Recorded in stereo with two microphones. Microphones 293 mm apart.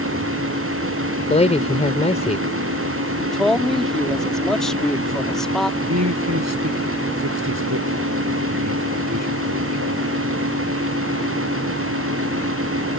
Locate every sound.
1.3 s a man speaking: 20° left (ahead or behind)
3.2 s a man speaking: centre (ahead or behind)
5.8 s a man speaking: 65° right (ahead or behind)